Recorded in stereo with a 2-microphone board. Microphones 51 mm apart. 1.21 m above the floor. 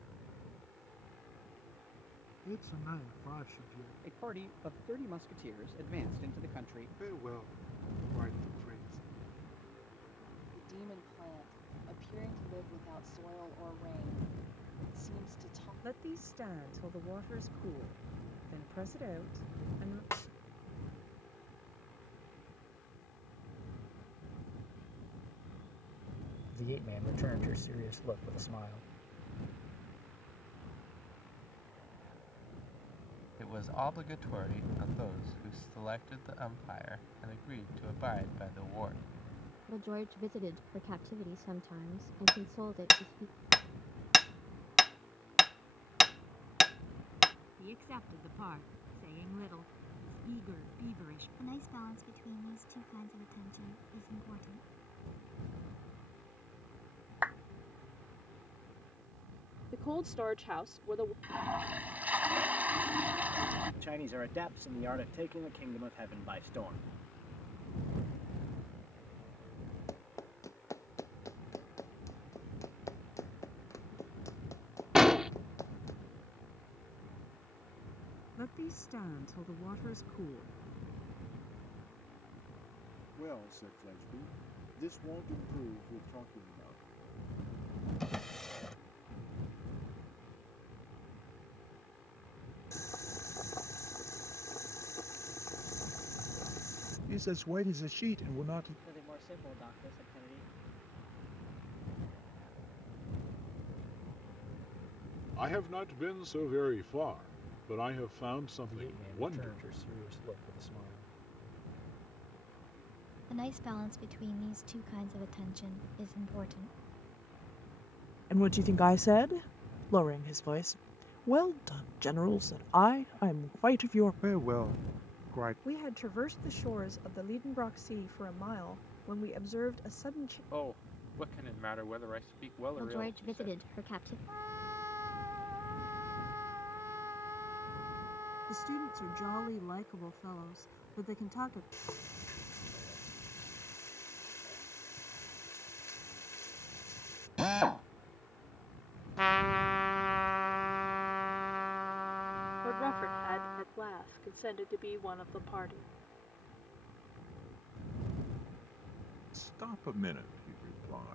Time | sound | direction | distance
2.5 | a man speaking | 70° left (ahead or behind) | ?
4.0 | a man speaking | 40° right (ahead or behind) | ?
7.0 | a man speaking | 10° left (ahead or behind) | ?
10.5 | a woman speaking | 5° left (ahead or behind) | ?
15.8 | a woman speaking | 55° right (ahead or behind) | ?
20.1 | a snare drum | 65° left (ahead or behind) | ?
26.5 | a man speaking | 65° left (ahead or behind) | ?
33.4 | a man speaking | 25° left (ahead or behind) | ?
39.7 | a woman speaking | 80° right | ?
42.3 | hammering | centre (ahead or behind) | ?
47.6 | a woman speaking | 40° right (ahead or behind) | ?
51.4 | a woman speaking | 50° left (ahead or behind) | ?
57.2 | a clap | 30° right (ahead or behind) | ?
59.7 | a woman speaking | 10° right (ahead or behind) | ?
61.2 | a toilet flushing | 30° right (ahead or behind) | ?
63.8 | a man speaking | 45° right (ahead or behind) | ?
69.9 | running footsteps | 85° left | ?
75.0 | an explosion | 10° right (ahead or behind) | ?
78.4 | a woman speaking | 60° left (ahead or behind) | ?
83.2 | a man speaking | 75° left (ahead or behind) | ?
88.0 | a drawer | 10° left (ahead or behind) | ?
92.7 | boiling | 80° left | ?
97.1 | a man speaking | 75° right (ahead or behind) | ?
98.8 | a man speaking | 5° left (ahead or behind) | ?
105.4 | a man speaking | 5° right (ahead or behind) | ?
108.6 | a man speaking | 5° right (ahead or behind) | ?
113.3 | a woman speaking | 20° right (ahead or behind) | ?
118.3 | a woman speaking | 60° left (ahead or behind) | ?
124.2 | a man speaking | 55° right (ahead or behind) | ?
125.7 | a woman speaking | 80° left | ?
130.5 | a man speaking | 30° left (ahead or behind) | ?
132.8 | a woman speaking | 40° left (ahead or behind) | ?
134.3 | a trumpet | 65° right (ahead or behind) | ?
138.5 | a woman speaking | 90° left | ?
141.7 | frying | 65° left (ahead or behind) | ?
147.4 | a drill | 15° right (ahead or behind) | ?
149.2 | a trumpet | 5° left (ahead or behind) | ?
152.6 | a woman speaking | 35° left (ahead or behind) | ?
159.3 | a man speaking | 70° right (ahead or behind) | ?